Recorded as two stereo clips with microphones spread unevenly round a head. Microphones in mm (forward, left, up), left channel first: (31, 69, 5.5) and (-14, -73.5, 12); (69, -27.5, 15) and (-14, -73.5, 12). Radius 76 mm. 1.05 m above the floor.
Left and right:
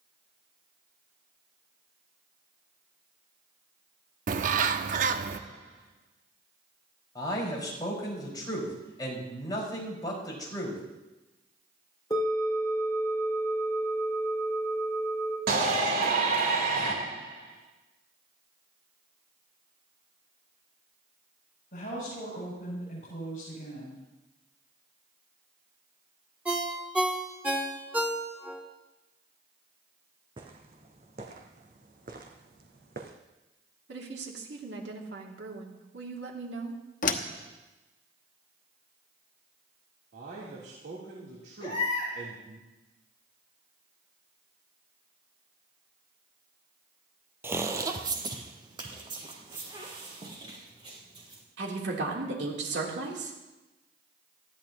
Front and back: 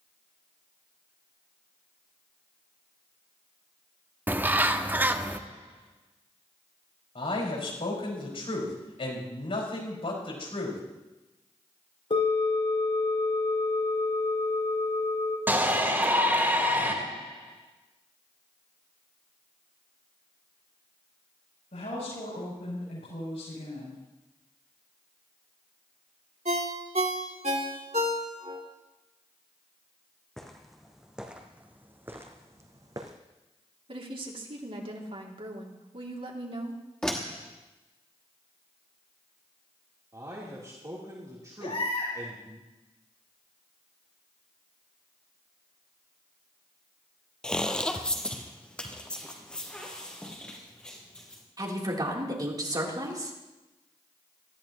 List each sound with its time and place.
4.3 s a bird: 80° right, 0.8 m
7.2 s a man speaking: 5° left, 5 m
12.1 s a bell: 5° left, 5 m
15.5 s a shout: 80° right, 4 m
21.7 s a woman speaking: 35° left, 7.5 m
26.4 s a ringtone: 170° left, 1.6 m
30.4 s footsteps: 55° right, 2.5 m; by 33.1 s 105° right, 2.5 m
33.9 s a woman speaking: 130° right, 2.5 m
37.0 s a door slam: 115° left, 1.1 m
40.1 s a man speaking: 100° right, 3 m
41.6 s a baby crying: 15° left, 7 m
47.4 s footsteps: 45° right, 1.2 m; by 51.4 s 50° right, 5.5 m
51.6 s a woman speaking: 105° right, 3 m